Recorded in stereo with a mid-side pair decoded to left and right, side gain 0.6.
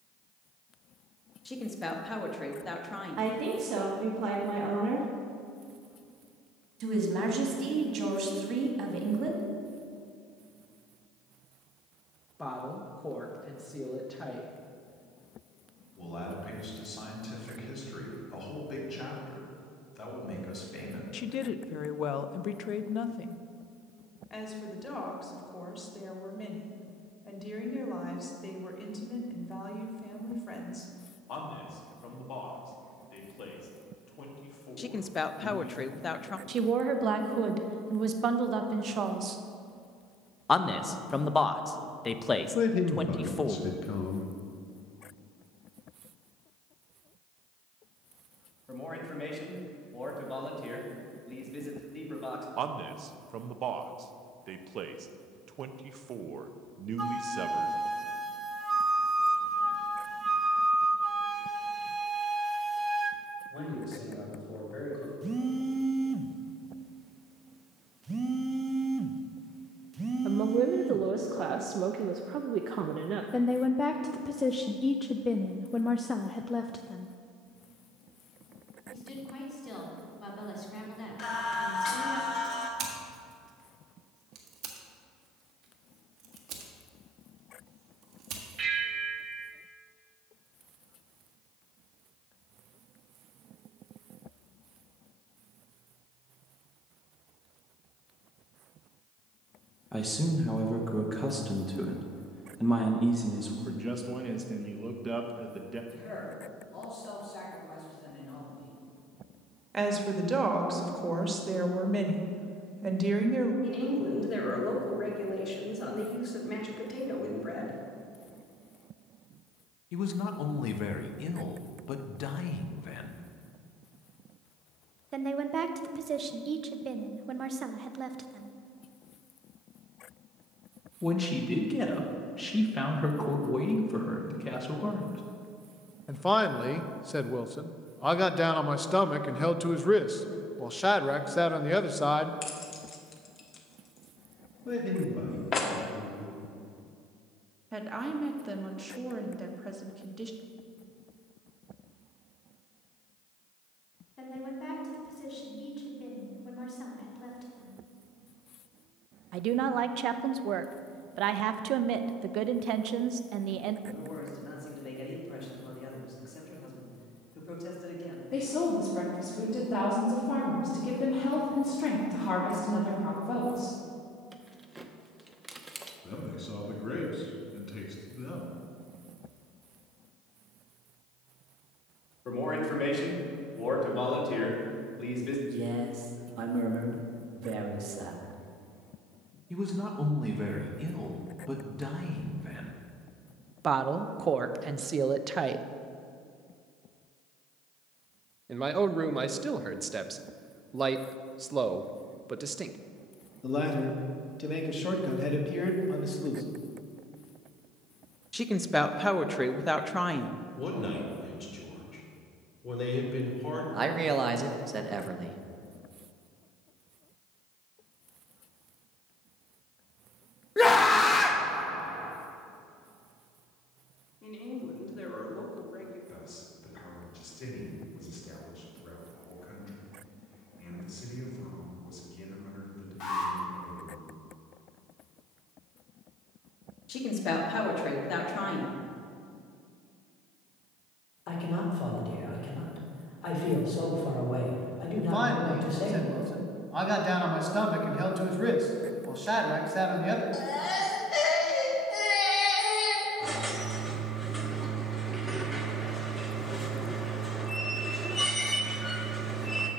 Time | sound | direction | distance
1.4 | a woman speaking | 20° left | 1.4 m
3.2 | a woman speaking | 65° right | 1.3 m
6.8 | a woman speaking | 55° right | 2.0 m
12.4 | a woman speaking | 15° left | 1.2 m
16.0 | a man speaking | 40° left | 3.5 m
21.1 | a woman speaking | 60° left | 0.5 m
24.3 | a woman speaking | 30° left | 2.5 m
31.3 | a man speaking | 65° left | 2.0 m
34.8 | a woman speaking | 30° left | 0.6 m
36.5 | a woman speaking | 50° right | 0.9 m
40.5 | a man speaking | 25° left | 0.7 m
42.5 | a man speaking | 65° left | 0.8 m
48.7 | a man speaking | 20° left | 2 m
52.6 | a man speaking | 55° right | 0.8 m
57.0 | a flute | 15° right | 1.2 m
63.5 | a man speaking | 50° left | 3.5 m
65.2 | a phone buzzing | 25° right | 0.6 m
70.2 | a woman speaking | 55° right | 0.6 m
73.3 | a woman speaking | 20° left | 0.5 m
78.9 | a woman speaking | 35° left | 3 m
81.2 | singing | 55° left | 1.8 m
82.8 | scissors | 65° right | 1.5 m
88.6 | a bell | 35° right | 1.3 m
99.9 | a man speaking | 5° left | 1.0 m
103.7 | a man speaking | 20° right | 1.0 m
105.9 | a man speaking | 65° left | 2.5 m
109.7 | a woman speaking | 30° right | 1.5 m
113.6 | a woman speaking | 50° left | 3 m
119.9 | a man speaking | 70° left | 0.8 m
125.1 | a woman speaking | 40° right | 0.8 m
131.0 | a man speaking | 20° left | 1.1 m
136.1 | a man speaking | 10° left | 0.6 m
142.4 | keys jangling | 45° left | 1.4 m
144.7 | a man speaking | 50° left | 2 m
147.7 | a woman speaking | 20° right | 1.3 m
154.2 | a woman speaking | 40° left | 3.5 m
159.3 | a woman speaking | 65° right | 0.5 m
163.9 | a man speaking | 55° left | 2.5 m
168.3 | a woman speaking | 50° left | 2.5 m
174.3 | keys jangling | 10° right | 0.9 m
176.0 | a man speaking | 30° left | 3 m
182.2 | a man speaking | 50° left | 2.5 m
185.5 | a man speaking | 70° right | 1.5 m
189.5 | a man speaking | 5° left | 1.2 m
193.6 | a woman speaking | 35° right | 0.6 m
198.5 | a man speaking | 30° right | 0.6 m
203.4 | a man speaking | 40° left | 1.7 m
208.3 | a woman speaking | 5° left | 0.6 m
210.6 | a man speaking | 40° left | 2.5 m
213.7 | a man speaking | 35° right | 1.0 m
220.6 | a scream | 20° left | 1.4 m
224.2 | a woman speaking | 45° left | 2.5 m
226.1 | a man speaking | 60° left | 3.5 m
233.0 | an alarm | 65° left | 3 m
236.9 | a woman speaking | 65° left | 1.8 m
241.3 | a man speaking | 70° left | 3.5 m
245.0 | a man speaking | 5° right | 1.7 m
250.3 | a baby crying | 45° left | 1.6 m
253.2 | a squeak | 5° left | 1.4 m